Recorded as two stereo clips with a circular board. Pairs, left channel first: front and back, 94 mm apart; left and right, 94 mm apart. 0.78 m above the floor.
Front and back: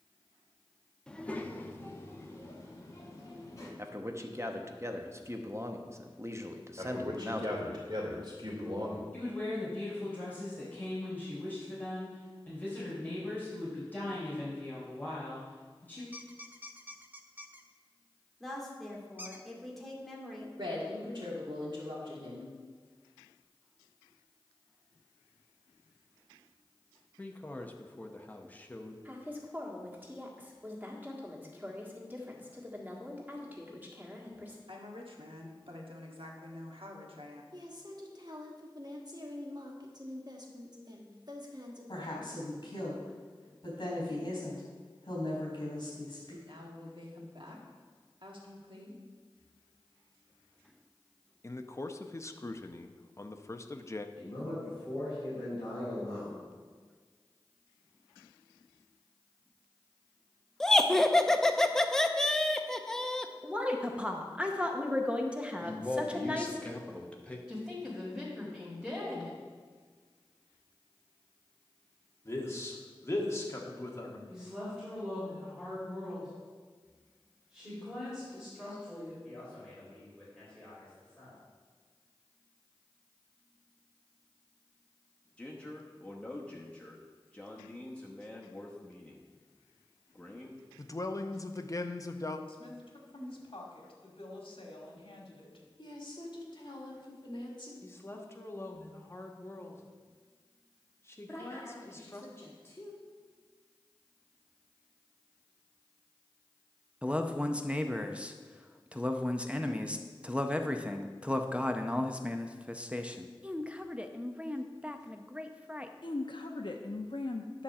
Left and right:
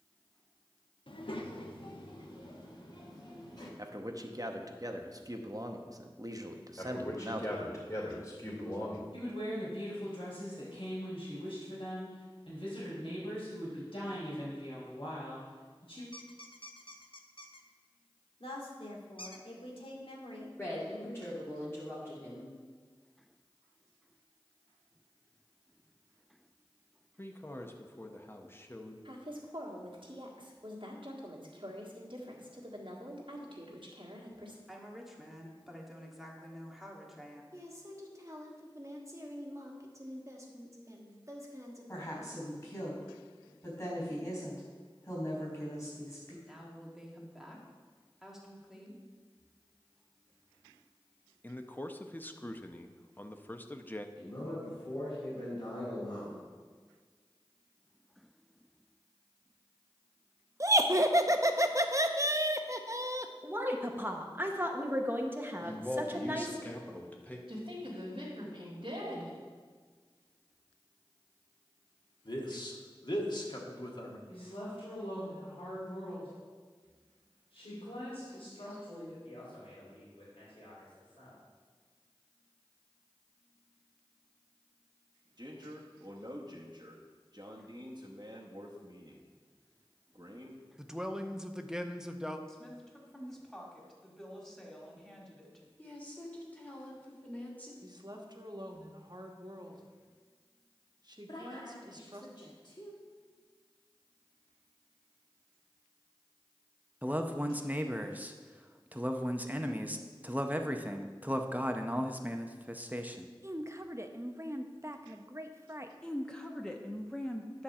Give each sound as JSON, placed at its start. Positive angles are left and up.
{"t": 1.1, "sound": "a child speaking", "azimuth_deg": 80, "distance_m": 0.8}
{"t": 3.8, "sound": "a man speaking", "azimuth_deg": -125, "distance_m": 0.7}
{"t": 6.8, "sound": "a man speaking", "azimuth_deg": 145, "distance_m": 2.5}
{"t": 9.1, "sound": "a woman speaking", "azimuth_deg": 70, "distance_m": 3.5}
{"t": 16.1, "sound": "a squeak", "azimuth_deg": 110, "distance_m": 0.6}
{"t": 18.4, "sound": "a woman speaking", "azimuth_deg": 90, "distance_m": 1.8}
{"t": 20.6, "sound": "a woman speaking", "azimuth_deg": 155, "distance_m": 2.0}
{"t": 27.2, "sound": "a man speaking", "azimuth_deg": 55, "distance_m": 0.7}
{"t": 29.1, "sound": "a woman speaking", "azimuth_deg": -110, "distance_m": 1.6}
{"t": 34.7, "sound": "a woman speaking", "azimuth_deg": 180, "distance_m": 1.4}
{"t": 37.5, "sound": "a woman speaking", "azimuth_deg": -145, "distance_m": 1.2}
{"t": 41.9, "sound": "a woman speaking", "azimuth_deg": 35, "distance_m": 4.0}
{"t": 46.5, "sound": "a woman speaking", "azimuth_deg": -175, "distance_m": 1.7}
{"t": 51.4, "sound": "a man speaking", "azimuth_deg": 30, "distance_m": 0.5}
{"t": 54.2, "sound": "a man speaking", "azimuth_deg": 45, "distance_m": 4.5}
{"t": 60.6, "sound": "laughter", "azimuth_deg": -80, "distance_m": 0.6}
{"t": 63.4, "sound": "a woman speaking", "azimuth_deg": -120, "distance_m": 0.8}
{"t": 65.6, "sound": "a man speaking", "azimuth_deg": 50, "distance_m": 1.1}
{"t": 67.5, "sound": "a woman speaking", "azimuth_deg": -95, "distance_m": 1.8}
{"t": 72.2, "sound": "a man speaking", "azimuth_deg": 55, "distance_m": 1.5}
{"t": 74.3, "sound": "a woman speaking", "azimuth_deg": 85, "distance_m": 3.5}
{"t": 79.2, "sound": "a man speaking", "azimuth_deg": 80, "distance_m": 4.0}
{"t": 85.4, "sound": "a man speaking", "azimuth_deg": -70, "distance_m": 0.9}
{"t": 90.8, "sound": "a man speaking", "azimuth_deg": -10, "distance_m": 0.6}
{"t": 92.5, "sound": "a woman speaking", "azimuth_deg": 10, "distance_m": 1.8}
{"t": 95.8, "sound": "a woman speaking", "azimuth_deg": 20, "distance_m": 1.9}
{"t": 97.8, "sound": "a woman speaking", "azimuth_deg": -55, "distance_m": 1.0}
{"t": 101.3, "sound": "a woman speaking", "azimuth_deg": 60, "distance_m": 1.4}
{"t": 107.0, "sound": "a man speaking", "azimuth_deg": -125, "distance_m": 0.5}
{"t": 113.4, "sound": "a woman speaking", "azimuth_deg": -110, "distance_m": 0.6}
{"t": 116.0, "sound": "a woman speaking", "azimuth_deg": 10, "distance_m": 0.7}